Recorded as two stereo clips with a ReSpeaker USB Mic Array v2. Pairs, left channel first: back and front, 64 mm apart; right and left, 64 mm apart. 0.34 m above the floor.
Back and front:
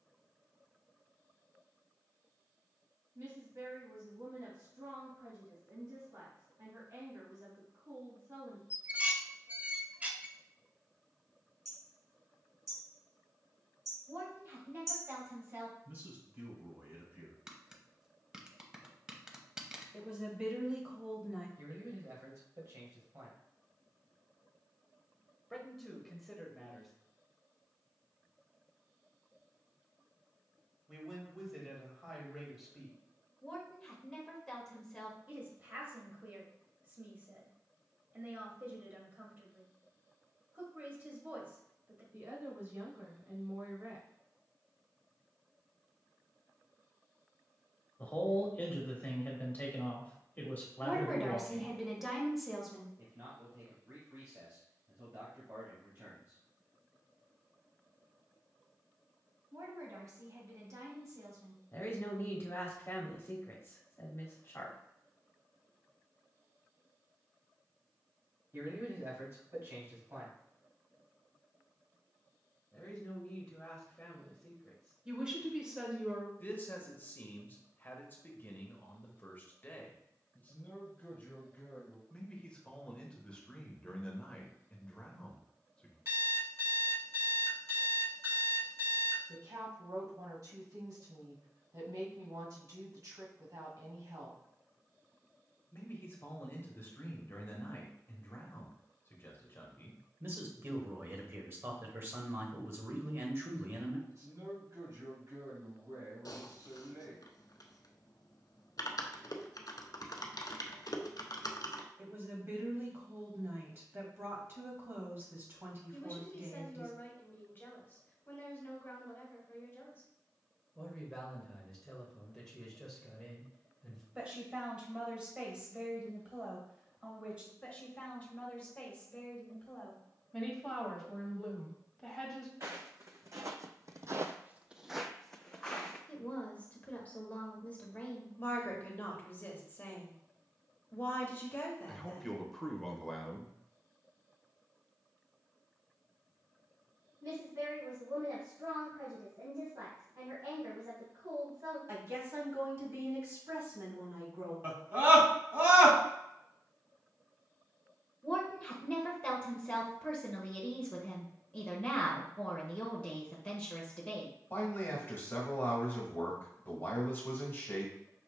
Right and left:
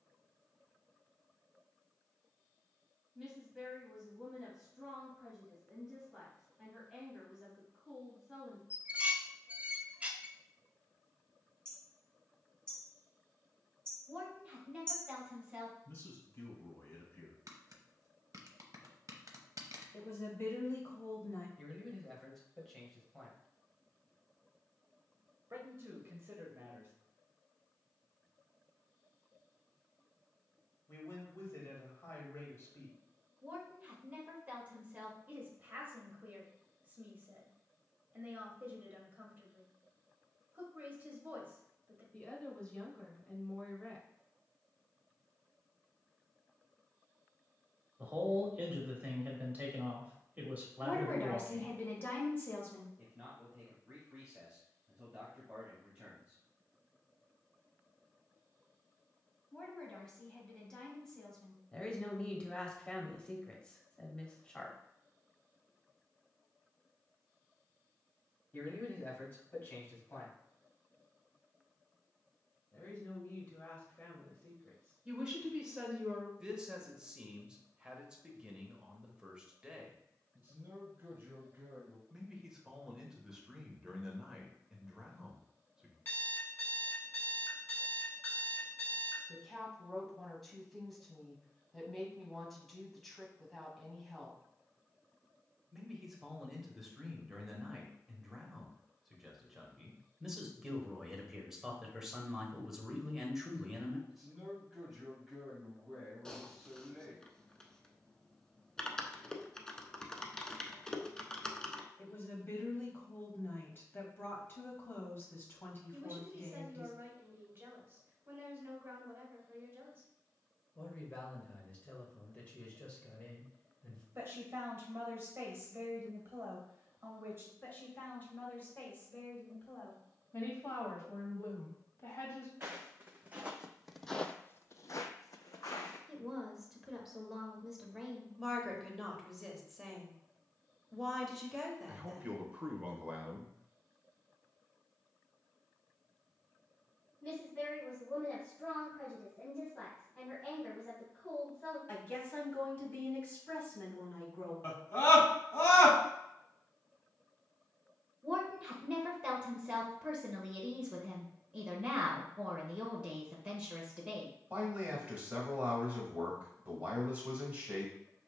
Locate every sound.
3.1 s a woman speaking: 10° left, 2.0 m
8.7 s dishes clattering: 45° left, 0.6 m
11.7 s hammering: 15° right, 1.4 m
14.1 s a woman speaking: 30° left, 2 m
15.8 s a man speaking: 50° right, 2.5 m
17.5 s tapping: 80° left, 0.8 m
19.9 s a woman speaking: 70° right, 1.4 m
21.6 s a man speaking: 5° right, 1.6 m
25.5 s a man speaking: 95° left, 1.2 m
30.9 s a man speaking: 85° right, 1.9 m
33.4 s a woman speaking: 110° left, 1.4 m
35.3 s a woman speaking: 50° left, 1.5 m
42.1 s a woman speaking: 30° right, 1.4 m
48.0 s a man speaking: 135° left, 1.5 m
50.8 s a woman speaking: 85° right, 1.5 m
53.0 s a man speaking: 25° left, 1.8 m
59.5 s a woman speaking: 10° right, 1.6 m
61.7 s a woman speaking: 155° right, 1.2 m
68.5 s a man speaking: 35° right, 2 m
72.7 s a woman speaking: 120° right, 1.3 m
75.0 s a woman speaking: 50° left, 1.0 m
76.4 s a man speaking: 155° left, 1.0 m
80.3 s a man speaking: 135° left, 2 m
82.1 s a man speaking: 155° left, 1.1 m
86.0 s an alarm clock: 30° right, 2 m
89.3 s a woman speaking: straight ahead, 1.8 m
95.7 s a man speaking: 175° left, 1.2 m
100.2 s a man speaking: 15° left, 1.2 m
104.1 s a man speaking: 5° left, 2 m
106.2 s typing on a keyboard: 165° right, 0.7 m
112.0 s a woman speaking: 45° right, 1.6 m
115.9 s a woman speaking: 130° left, 1.6 m
120.8 s a man speaking: 105° right, 1.3 m
124.1 s a woman speaking: 65° left, 1.7 m
127.6 s a woman speaking: 125° right, 1.8 m
130.3 s a woman speaking: 95° right, 2 m
132.6 s footsteps: 35° left, 1.2 m; by 136.0 s 105° right, 1.1 m
136.1 s a woman speaking: 170° left, 1.0 m
138.4 s a woman speaking: 175° left, 1.1 m
141.9 s a man speaking: 105° left, 0.8 m
147.2 s a woman speaking: 15° right, 2 m
151.9 s a woman speaking: 30° right, 3 m
154.6 s a scream: 45° right, 2 m
158.2 s a woman speaking: 140° left, 0.9 m
164.5 s a man speaking: 150° left, 1.6 m